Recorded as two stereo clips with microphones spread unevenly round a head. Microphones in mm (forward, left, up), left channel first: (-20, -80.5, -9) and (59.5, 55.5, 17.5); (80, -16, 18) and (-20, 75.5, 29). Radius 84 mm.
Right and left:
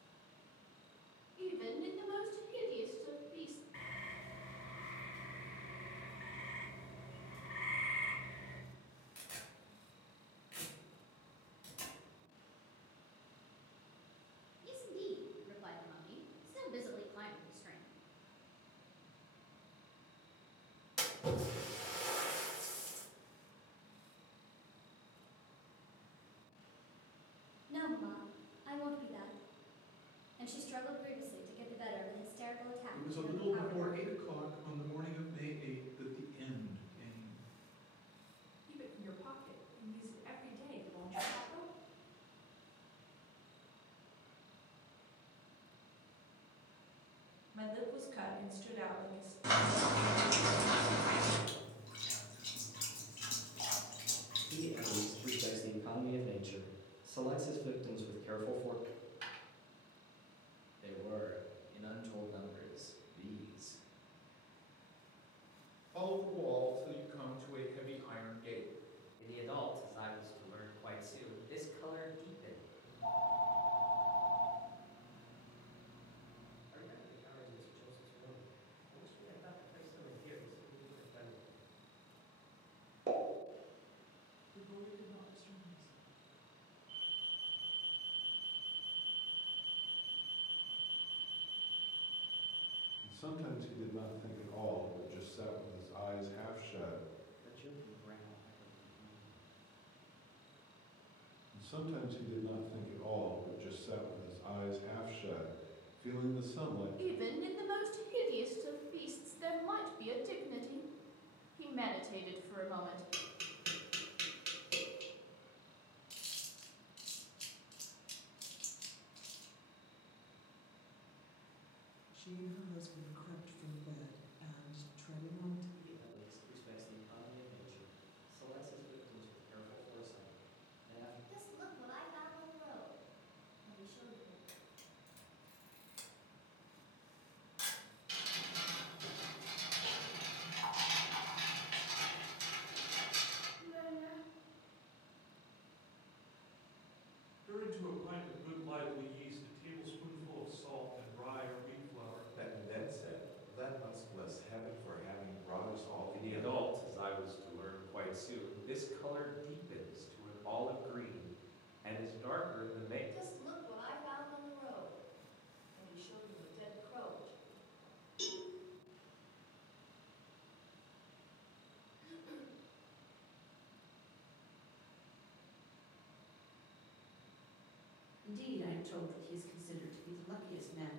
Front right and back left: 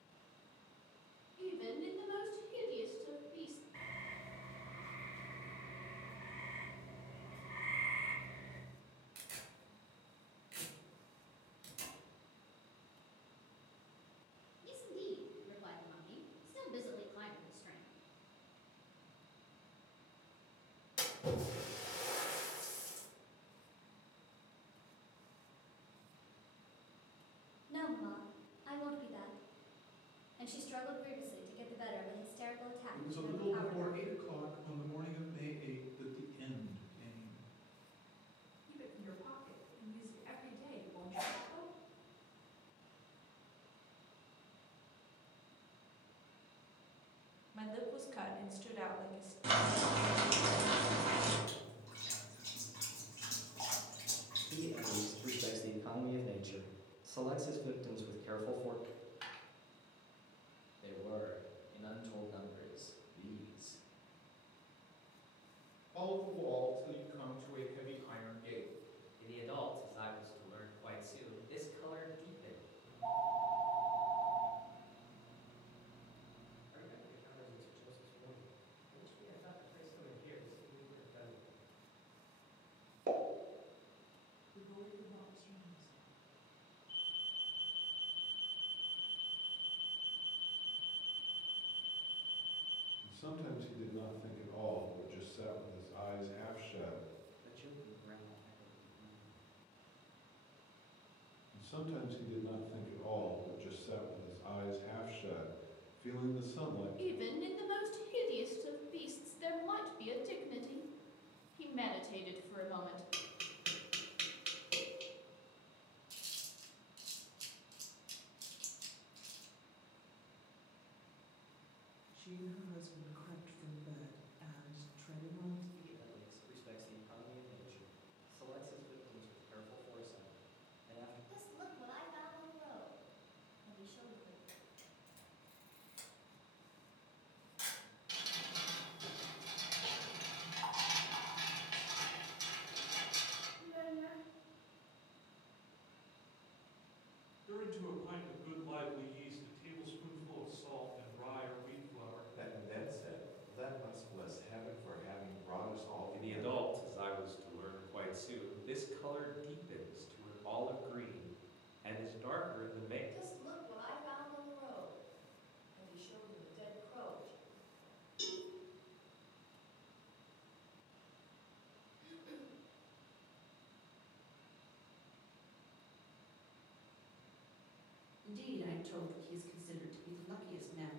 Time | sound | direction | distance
1.4 | a woman speaking | 35° right | 2.0 m
3.7 | a bird | 115° right | 0.9 m
9.2 | tearing paper | 155° left | 0.9 m
14.6 | a woman speaking | 30° right | 0.5 m
21.0 | a splash | 35° right | 1.4 m
27.7 | a woman speaking | straight ahead | 1.2 m
32.9 | a man speaking | 25° right | 1.5 m
38.7 | a woman speaking | 30° right | 1.8 m
41.0 | a crack | 15° right | 1.7 m
47.5 | a woman speaking | 45° left | 0.9 m
49.4 | frying | 130° left | 0.8 m
51.5 | a splash | 105° right | 1.1 m
54.5 | a man speaking | 105° left | 0.7 m
58.8 | a dropped coin | 55° left | 1.2 m
60.8 | a man speaking | 10° left | 0.9 m
65.9 | a man speaking | 30° right | 1.7 m
69.2 | a man speaking | 65° right | 0.9 m
72.8 | a phone ringing | 140° right | 0.7 m
76.7 | a man speaking | 50° right | 1.8 m
83.1 | a pop | 115° left | 0.7 m
84.5 | a woman speaking | 75° right | 1.3 m
86.9 | an alarm | 25° right | 1.6 m
93.0 | a man speaking | 55° right | 0.8 m
97.4 | a man speaking | 165° left | 0.5 m
101.5 | a man speaking | straight ahead | 0.8 m
107.0 | a woman speaking | 20° right | 0.5 m
113.1 | tapping | 65° left | 1.4 m
116.1 | chewing | 140° left | 0.6 m
122.1 | a woman speaking | 145° right | 0.5 m
125.8 | a man speaking | 60° left | 1.0 m
131.3 | a woman speaking | 95° left | 1.1 m
134.5 | a camera shutter | 80° right | 1.3 m
138.1 | dripping | 75° left | 0.8 m
143.6 | a child speaking | 110° left | 0.5 m
147.5 | a man speaking | 20° right | 1.6 m
152.3 | a man speaking | 65° right | 1.3 m
156.1 | a man speaking | 130° left | 0.7 m
163.1 | a woman speaking | 70° right | 2.0 m
168.2 | a cowbell | 75° right | 1.7 m
172.0 | throat clearing | 170° left | 0.8 m
178.2 | a woman speaking | straight behind | 0.9 m